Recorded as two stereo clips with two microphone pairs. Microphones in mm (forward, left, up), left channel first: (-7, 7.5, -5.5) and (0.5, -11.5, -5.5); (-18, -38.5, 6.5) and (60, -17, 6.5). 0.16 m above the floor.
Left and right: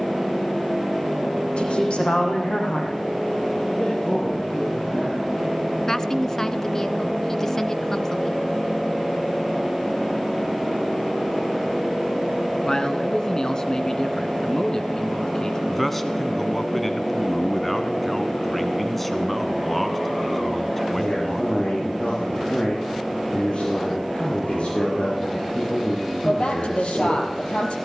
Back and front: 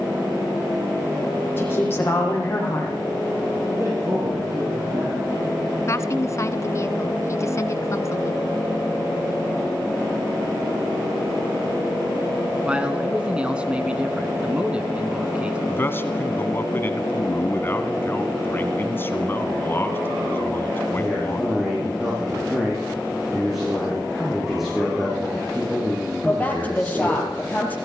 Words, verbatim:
She keeps it all in her heart. Grasping the side of the vehicle, he descended clumsily. While everything else may be different, the motive in both cases... The vessel can go up and into Peru without encountering insurmountable obstacles along its way along. Go back to the shop.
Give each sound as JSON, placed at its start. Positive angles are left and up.
{"t": 1.6, "sound": "a woman speaking", "azimuth_deg": 135, "distance_m": 9.5}
{"t": 3.7, "sound": "a man speaking", "azimuth_deg": 70, "distance_m": 6.5}
{"t": 5.9, "sound": "a woman speaking", "azimuth_deg": 160, "distance_m": 1.4}
{"t": 12.6, "sound": "a man speaking", "azimuth_deg": 85, "distance_m": 1.9}
{"t": 15.7, "sound": "a man speaking", "azimuth_deg": 175, "distance_m": 1.6}
{"t": 21.0, "sound": "a man speaking", "azimuth_deg": 100, "distance_m": 7.5}
{"t": 26.2, "sound": "a woman speaking", "azimuth_deg": 125, "distance_m": 5.0}